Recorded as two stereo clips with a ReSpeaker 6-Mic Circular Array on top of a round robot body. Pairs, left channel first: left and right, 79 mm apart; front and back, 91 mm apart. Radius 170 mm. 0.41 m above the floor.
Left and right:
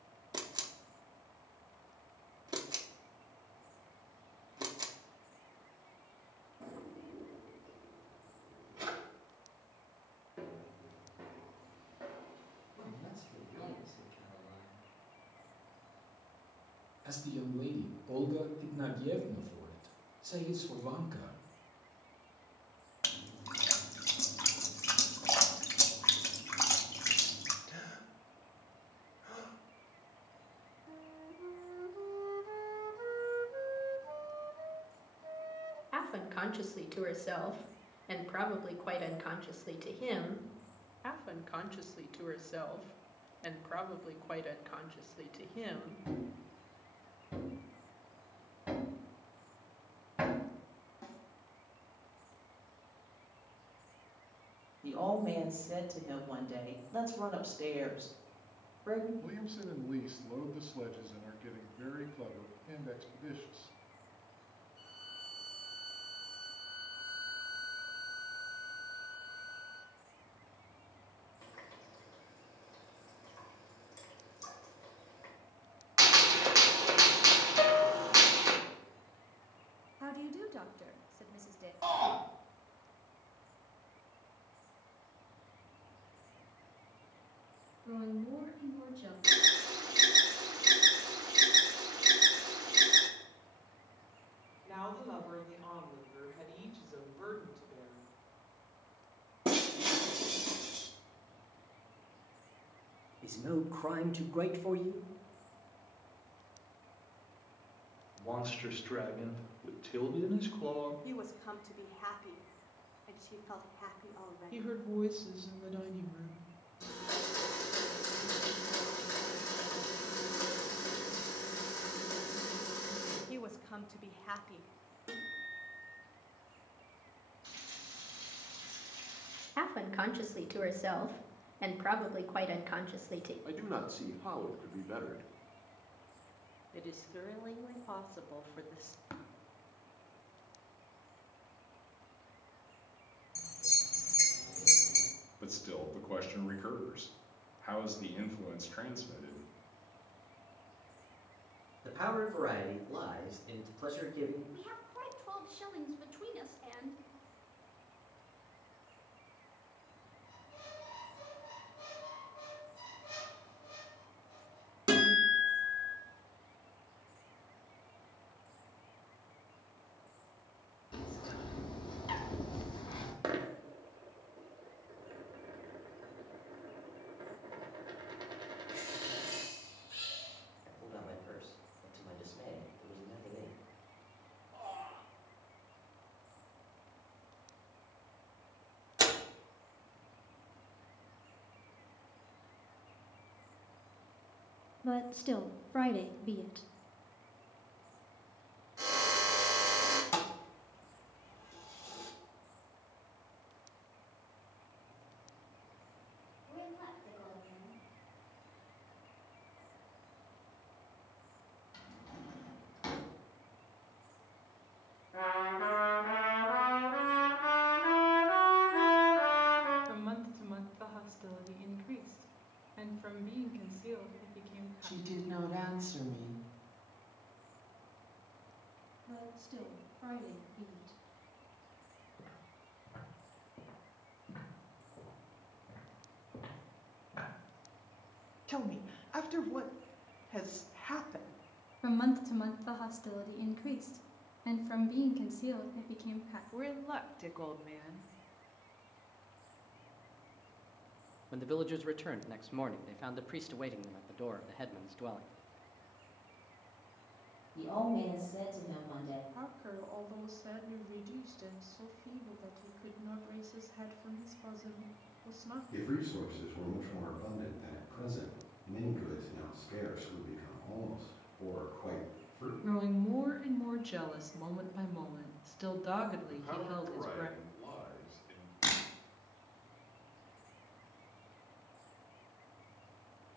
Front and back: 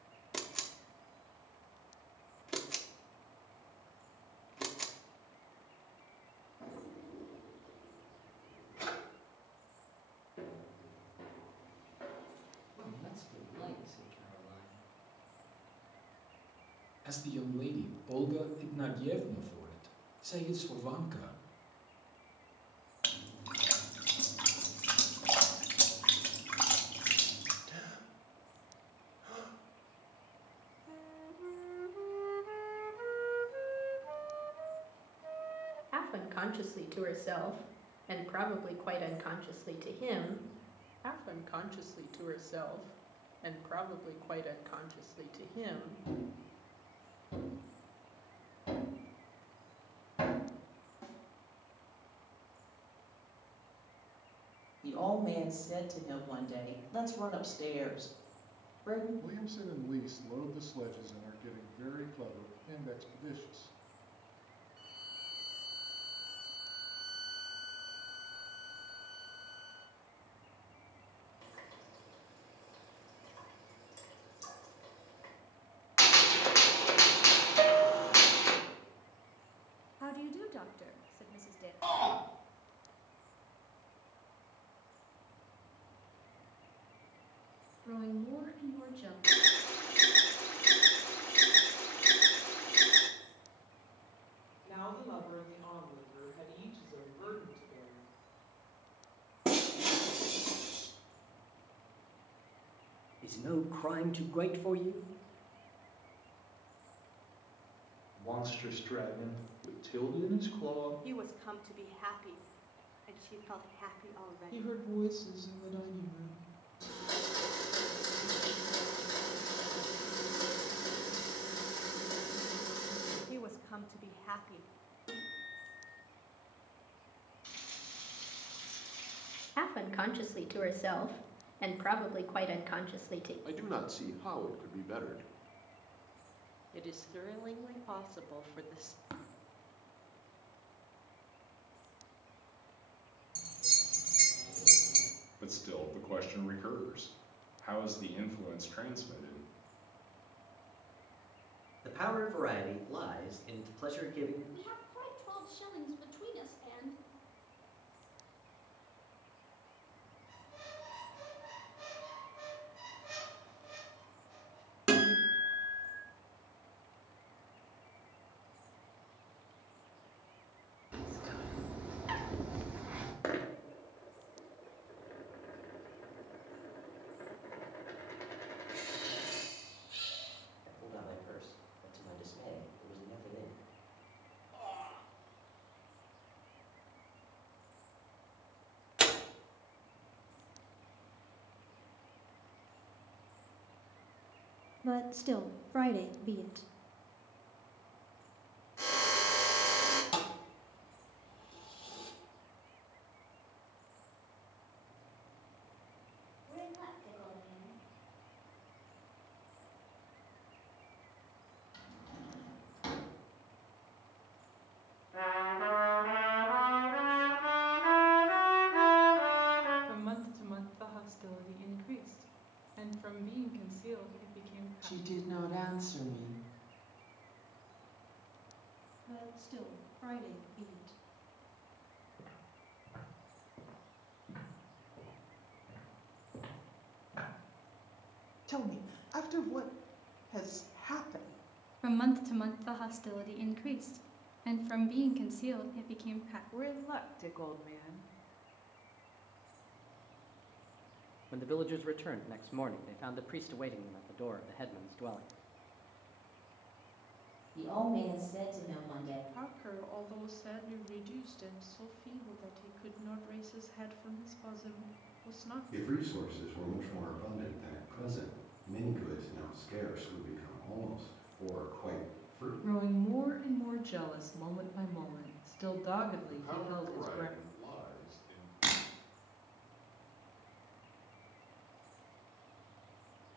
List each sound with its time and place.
0.3 s a camera shutter: 85° right, 1.1 m
6.6 s a drawer: 65° right, 3.5 m
10.4 s footsteps: 10° right, 1.7 m; by 13.8 s 95° right, 3 m
12.8 s a man speaking: 100° left, 3.5 m
17.1 s a man speaking: 90° right, 2.5 m
23.0 s a splash: 60° left, 1.0 m
27.6 s a gasp: 135° left, 0.7 m
30.9 s a flute: 110° right, 0.6 m
35.9 s a woman speaking: 165° left, 1.2 m
41.0 s a woman speaking: 170° left, 0.9 m
46.0 s a thud: 20° right, 2 m
51.0 s a snare drum: 55° left, 1.8 m
54.8 s a woman speaking: 35° right, 2 m
59.2 s a man speaking: 160° right, 1.0 m
64.8 s a violin: 50° right, 1.9 m
71.4 s a running tap: 50° left, 2 m
76.0 s a gunshot: 55° right, 1.2 m
77.6 s a piano: 140° left, 0.7 m
80.0 s a woman speaking: 55° right, 1.0 m
81.8 s a shout: 65° right, 3 m
87.8 s a woman speaking: 100° right, 3 m
89.2 s an alarm: 65° right, 0.9 m
94.7 s a woman speaking: 5° right, 3 m
99.5 s breaking glass: 100° right, 0.6 m
103.2 s a man speaking: 55° right, 1.2 m
108.2 s a man speaking: 20° left, 1.7 m
111.0 s a woman speaking: 110° left, 1.0 m
114.5 s a woman speaking: 20° right, 1.3 m
116.8 s a blender: 50° left, 3.5 m
123.3 s a woman speaking: 20° left, 0.8 m
125.1 s a guitar: 35° right, 1.5 m
127.4 s a running tap: 75° right, 4 m
129.6 s a woman speaking: 55° right, 1.0 m
133.4 s a man speaking: 100° right, 1.2 m
136.7 s a woman speaking: 105° left, 0.9 m
139.1 s tapping: 140° left, 0.9 m
143.3 s a bell: 145° left, 0.7 m
145.4 s a man speaking: 50° left, 1.5 m
151.8 s a man speaking: 95° right, 3 m
154.5 s a woman speaking: 20° right, 1.4 m
160.2 s a squeak: 95° left, 3.5 m
164.9 s a guitar: 100° right, 2.5 m
170.9 s a bird: 105° left, 0.7 m
173.2 s a dropped coin: 60° right, 0.7 m
178.7 s a bird: 55° left, 4 m
180.7 s a man speaking: 30° left, 3 m
184.5 s a man speaking: 75° right, 2.5 m
189.0 s tearing paper: 100° right, 1.1 m
194.8 s a woman speaking: 145° left, 0.8 m
198.8 s a drill: 55° right, 1.6 m
200.1 s a thud: 30° left, 0.8 m
206.5 s a woman speaking: 80° left, 3.5 m
211.7 s a drawer: 50° left, 1.6 m
215.1 s a trumpet: 60° left, 4 m
219.9 s a woman speaking: 135° right, 1.1 m
224.8 s a woman speaking: 50° right, 1.8 m
229.1 s a woman speaking: 100° right, 2.5 m
232.2 s footsteps: 90° left, 1.3 m; by 237.3 s 55° left, 5 m
238.5 s a woman speaking: 20° left, 1.1 m
241.8 s a woman speaking: 85° left, 1.0 m
246.5 s a woman speaking: 10° right, 1.0 m
251.3 s a man speaking: 5° left, 0.7 m
257.6 s a woman speaking: 100° left, 4 m
259.3 s a woman speaking: 80° right, 1.1 m
265.7 s a man speaking: 90° left, 4 m
272.6 s a woman speaking: 5° right, 1.4 m
276.3 s a man speaking: 25° left, 3 m
278.6 s a camera shutter: 110° left, 2 m